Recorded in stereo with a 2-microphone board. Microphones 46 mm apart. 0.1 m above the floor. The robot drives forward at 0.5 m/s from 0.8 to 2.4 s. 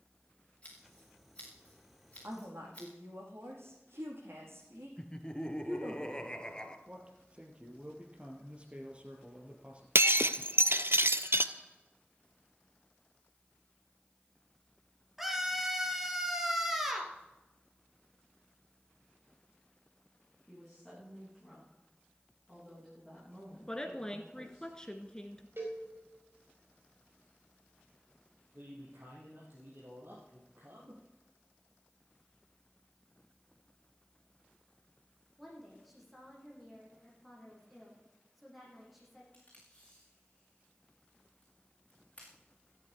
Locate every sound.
0.6 s scissors: 25° left (ahead or behind), 4.5 m; by 2.9 s 30° left (ahead or behind), 4 m
2.2 s a woman speaking: 70° right (ahead or behind), 5 m
5.0 s laughter: 20° left (ahead or behind), 1.6 m
6.9 s a man speaking: 25° right (ahead or behind), 3 m
9.9 s breaking glass: 65° right (ahead or behind), 0.6 m
15.2 s a scream: 5° right (ahead or behind), 2.5 m
20.5 s a woman speaking: 10° left (ahead or behind), 9 m
23.7 s a woman speaking: 15° left (ahead or behind), 1.2 m
25.6 s a cowbell: 55° right (ahead or behind), 5.5 m
28.5 s a man speaking: 45° right (ahead or behind), 3.5 m
35.4 s a woman speaking: centre (ahead or behind), 5.5 m
39.3 s tape being pulled: 30° left (ahead or behind), 5.5 m